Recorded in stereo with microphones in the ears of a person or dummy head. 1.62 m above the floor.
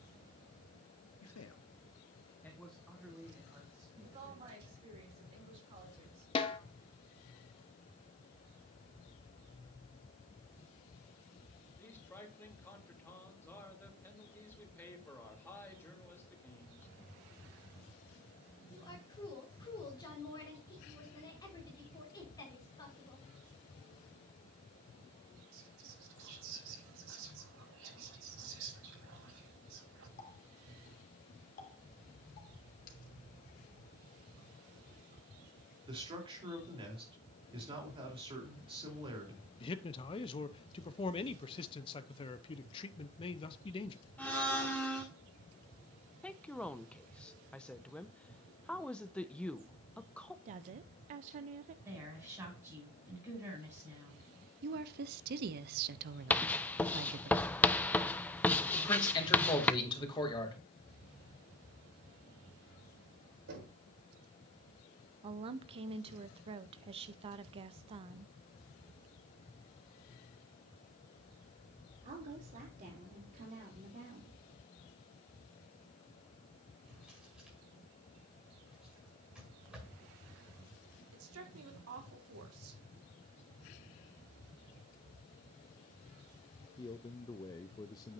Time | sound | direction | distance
1.2 | a man speaking | 85° left | 1.1 m
4.0 | a woman speaking | 35° right (ahead or behind) | 6 m
6.3 | a snare drum | 30° left (ahead or behind) | 1.1 m
11.8 | a man speaking | 15° left (ahead or behind) | 3 m
18.7 | a woman speaking | 20° left (ahead or behind) | 4 m
25.5 | whispering | 80° right | 4.5 m
30.2 | a running tap | 50° left (ahead or behind) | 3 m
35.9 | a man speaking | 30° right (ahead or behind) | 3.5 m
39.6 | a man speaking | 30° left (ahead or behind) | 0.7 m
44.2 | a blender | 5° left (ahead or behind) | 1.7 m
46.2 | a woman speaking | 5° left (ahead or behind) | 0.7 m
50.5 | a woman speaking | 45° right (ahead or behind) | 0.5 m
51.9 | a woman speaking | 15° right (ahead or behind) | 6.5 m
54.6 | a woman speaking | 55° right (ahead or behind) | 0.7 m
56.3 | writing | 10° left (ahead or behind) | 0.5 m
58.7 | a man speaking | 25° left (ahead or behind) | 2.5 m
63.5 | knocking | 80° right | 4.5 m
65.2 | a woman speaking | 30° right (ahead or behind) | 0.7 m
72.0 | a woman speaking | 50° right (ahead or behind) | 3 m
76.9 | a drawer | 10° right (ahead or behind) | 6 m
81.1 | a woman speaking | 80° right | 1.9 m
86.8 | a man speaking | 25° left (ahead or behind) | 0.5 m